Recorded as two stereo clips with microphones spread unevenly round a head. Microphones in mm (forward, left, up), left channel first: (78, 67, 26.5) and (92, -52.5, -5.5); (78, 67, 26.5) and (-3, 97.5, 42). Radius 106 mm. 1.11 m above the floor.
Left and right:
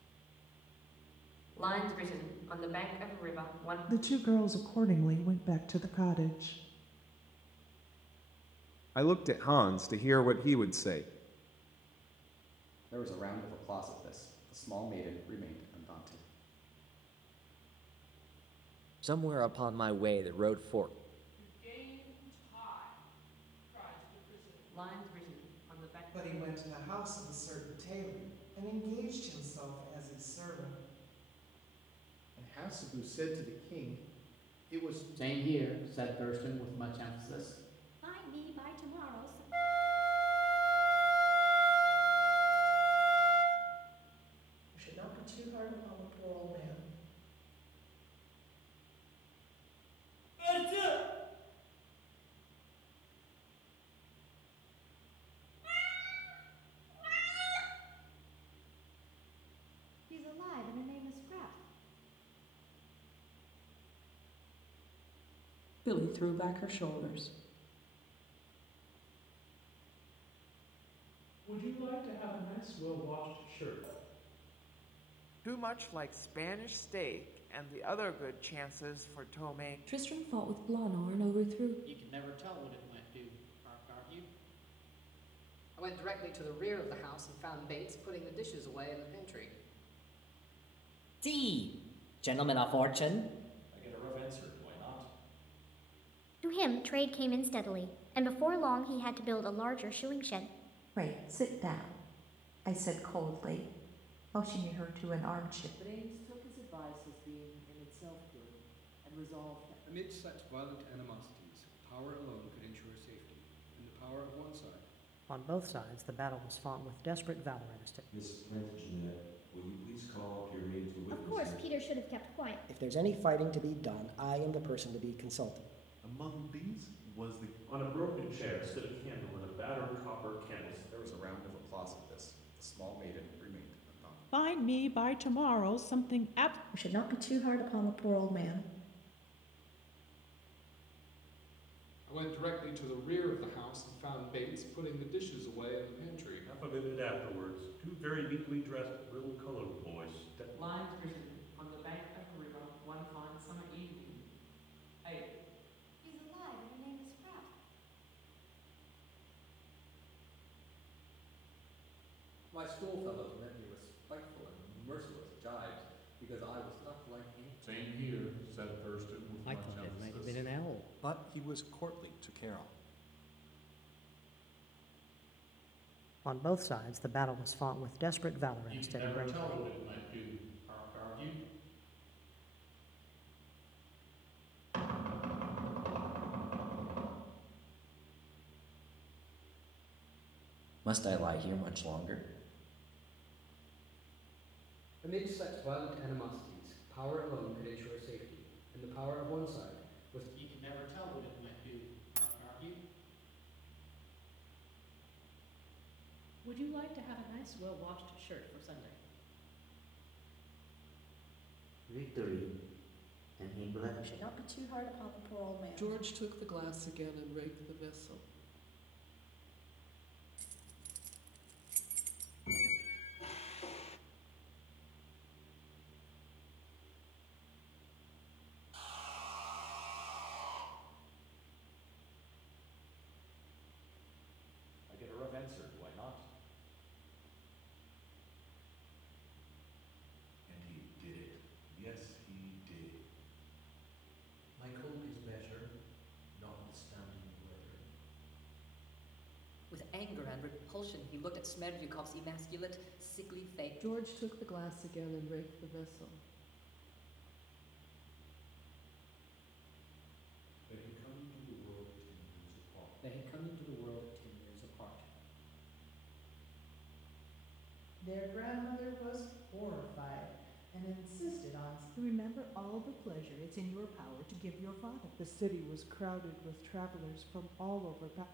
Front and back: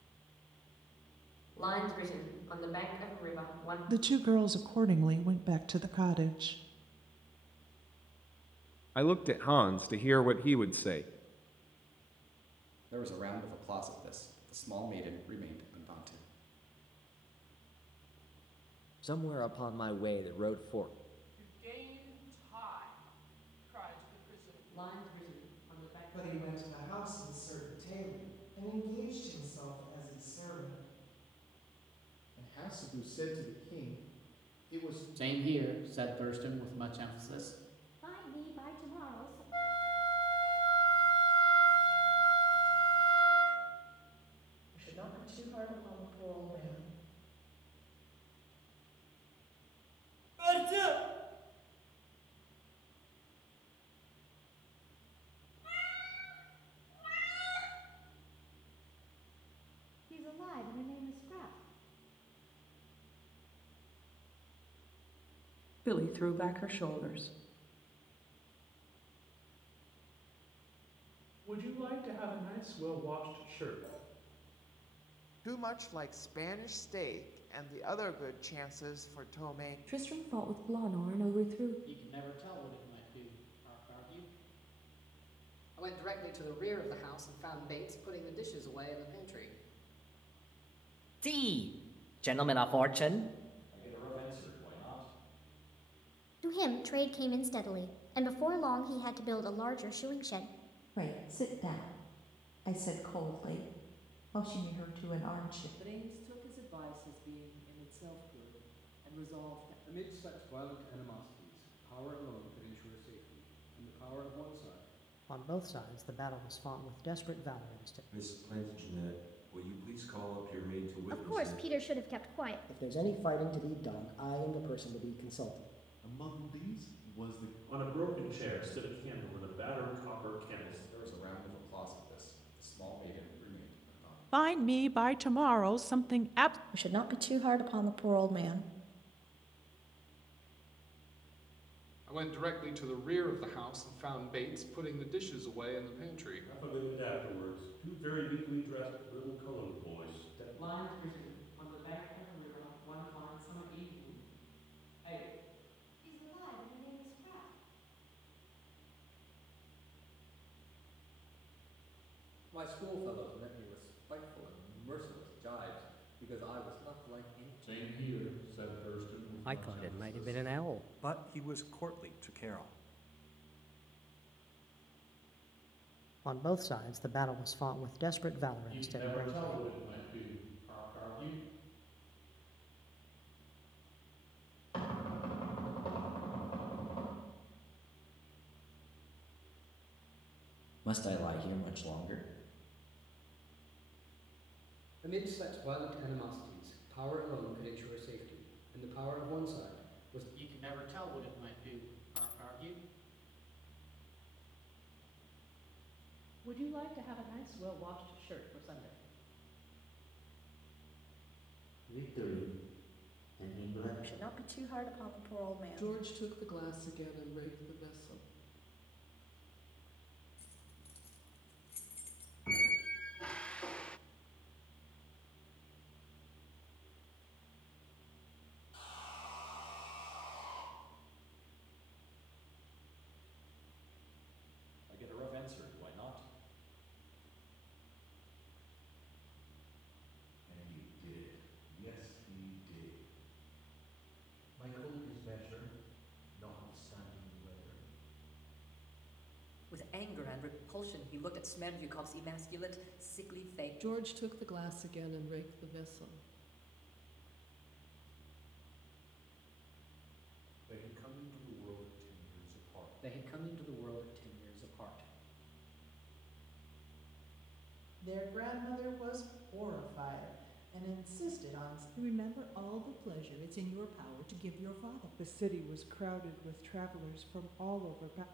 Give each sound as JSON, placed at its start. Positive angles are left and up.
{"t": 1.6, "sound": "a woman speaking", "azimuth_deg": 20, "distance_m": 7.0}
{"t": 3.9, "sound": "a woman speaking", "azimuth_deg": 175, "distance_m": 0.5}
{"t": 8.9, "sound": "a man speaking", "azimuth_deg": 20, "distance_m": 0.5}
{"t": 12.9, "sound": "a man speaking", "azimuth_deg": 170, "distance_m": 1.5}
{"t": 19.0, "sound": "a man speaking", "azimuth_deg": -40, "distance_m": 0.5}
{"t": 21.4, "sound": "a woman speaking", "azimuth_deg": 100, "distance_m": 6.0}
{"t": 24.7, "sound": "a woman speaking", "azimuth_deg": 0, "distance_m": 6.0}
{"t": 26.1, "sound": "a woman speaking", "azimuth_deg": -50, "distance_m": 6.0}
{"t": 32.4, "sound": "a man speaking", "azimuth_deg": -10, "distance_m": 2.5}
{"t": 35.2, "sound": "a man speaking", "azimuth_deg": 170, "distance_m": 2.5}
{"t": 38.0, "sound": "a woman speaking", "azimuth_deg": -95, "distance_m": 2.5}
{"t": 39.5, "sound": "a flute", "azimuth_deg": 5, "distance_m": 2.5}
{"t": 44.7, "sound": "a woman speaking", "azimuth_deg": -120, "distance_m": 5.5}
{"t": 50.4, "sound": "a scream", "azimuth_deg": 110, "distance_m": 4.5}
{"t": 55.6, "sound": "a cat meowing", "azimuth_deg": -50, "distance_m": 3.0}
{"t": 60.1, "sound": "a woman speaking", "azimuth_deg": -100, "distance_m": 1.2}
{"t": 65.8, "sound": "a woman speaking", "azimuth_deg": 50, "distance_m": 1.8}
{"t": 71.5, "sound": "a woman speaking", "azimuth_deg": 90, "distance_m": 3.5}
{"t": 73.8, "sound": "a clink", "azimuth_deg": -70, "distance_m": 6.5}
{"t": 75.5, "sound": "a woman speaking", "azimuth_deg": 15, "distance_m": 0.9}
{"t": 79.9, "sound": "a woman speaking", "azimuth_deg": -125, "distance_m": 1.0}
{"t": 81.8, "sound": "a man speaking", "azimuth_deg": -65, "distance_m": 2.0}
{"t": 85.8, "sound": "a man speaking", "azimuth_deg": 25, "distance_m": 3.5}
{"t": 91.2, "sound": "a man speaking", "azimuth_deg": 55, "distance_m": 1.4}
{"t": 93.7, "sound": "a man speaking", "azimuth_deg": -75, "distance_m": 5.5}
{"t": 96.4, "sound": "a woman speaking", "azimuth_deg": 10, "distance_m": 1.3}
{"t": 101.0, "sound": "a woman speaking", "azimuth_deg": -15, "distance_m": 1.6}
{"t": 105.8, "sound": "a woman speaking", "azimuth_deg": -160, "distance_m": 2.0}
{"t": 109.9, "sound": "a man speaking", "azimuth_deg": -95, "distance_m": 2.0}
{"t": 115.3, "sound": "a man speaking", "azimuth_deg": -25, "distance_m": 1.1}
{"t": 118.1, "sound": "a man speaking", "azimuth_deg": 100, "distance_m": 6.5}
{"t": 121.1, "sound": "a woman speaking", "azimuth_deg": 65, "distance_m": 0.8}
{"t": 122.7, "sound": "a man speaking", "azimuth_deg": -60, "distance_m": 1.1}
{"t": 126.0, "sound": "a man speaking", "azimuth_deg": -10, "distance_m": 2.0}
{"t": 127.7, "sound": "a man speaking", "azimuth_deg": -155, "distance_m": 3.5}
{"t": 130.9, "sound": "a man speaking", "azimuth_deg": -15, "distance_m": 4.0}
{"t": 134.3, "sound": "a woman speaking", "azimuth_deg": 65, "distance_m": 0.5}
{"t": 136.7, "sound": "a woman speaking", "azimuth_deg": 140, "distance_m": 1.1}
{"t": 142.1, "sound": "a man speaking", "azimuth_deg": 75, "distance_m": 3.5}
{"t": 146.5, "sound": "a man speaking", "azimuth_deg": 0, "distance_m": 4.5}
{"t": 150.5, "sound": "a woman speaking", "azimuth_deg": -35, "distance_m": 8.0}
{"t": 156.0, "sound": "a woman speaking", "azimuth_deg": -30, "distance_m": 6.5}
{"t": 162.5, "sound": "a man speaking", "azimuth_deg": -145, "distance_m": 2.5}
{"t": 167.6, "sound": "a man speaking", "azimuth_deg": -15, "distance_m": 6.0}
{"t": 169.4, "sound": "a man speaking", "azimuth_deg": 85, "distance_m": 0.8}
{"t": 171.0, "sound": "a man speaking", "azimuth_deg": 40, "distance_m": 1.0}
{"t": 176.2, "sound": "a man speaking", "azimuth_deg": 25, "distance_m": 0.8}
{"t": 178.7, "sound": "a man speaking", "azimuth_deg": -75, "distance_m": 5.5}
{"t": 184.7, "sound": "knocking", "azimuth_deg": -70, "distance_m": 4.0}
{"t": 190.8, "sound": "a man speaking", "azimuth_deg": -35, "distance_m": 1.9}
{"t": 195.0, "sound": "a man speaking", "azimuth_deg": -160, "distance_m": 3.0}
{"t": 200.3, "sound": "a man speaking", "azimuth_deg": 85, "distance_m": 9.0}
{"t": 202.2, "sound": "a dropped coin", "azimuth_deg": -5, "distance_m": 0.5}
{"t": 206.4, "sound": "a woman speaking", "azimuth_deg": -120, "distance_m": 1.7}
{"t": 211.9, "sound": "a man speaking", "azimuth_deg": -25, "distance_m": 3.5}
{"t": 214.0, "sound": "a woman speaking", "azimuth_deg": 45, "distance_m": 3.0}
{"t": 215.8, "sound": "a woman speaking", "azimuth_deg": -60, "distance_m": 1.9}
{"t": 220.4, "sound": "keys jangling", "azimuth_deg": -70, "distance_m": 0.7}
{"t": 222.5, "sound": "a squeak", "azimuth_deg": 55, "distance_m": 0.6}
{"t": 228.7, "sound": "sawing", "azimuth_deg": -50, "distance_m": 3.5}
{"t": 234.9, "sound": "a man speaking", "azimuth_deg": -165, "distance_m": 2.5}
{"t": 240.5, "sound": "a man speaking", "azimuth_deg": -65, "distance_m": 8.0}
{"t": 244.6, "sound": "a man speaking", "azimuth_deg": -110, "distance_m": 6.5}
{"t": 249.7, "sound": "a man speaking", "azimuth_deg": 35, "distance_m": 2.0}
{"t": 253.8, "sound": "a woman speaking", "azimuth_deg": 175, "distance_m": 1.0}
{"t": 260.7, "sound": "a man speaking", "azimuth_deg": 105, "distance_m": 5.5}
{"t": 263.0, "sound": "a man speaking", "azimuth_deg": 60, "distance_m": 2.5}
{"t": 268.0, "sound": "a woman speaking", "azimuth_deg": 145, "distance_m": 3.5}
{"t": 272.0, "sound": "a woman speaking", "azimuth_deg": -165, "distance_m": 1.2}
{"t": 275.2, "sound": "a woman speaking", "azimuth_deg": -155, "distance_m": 0.7}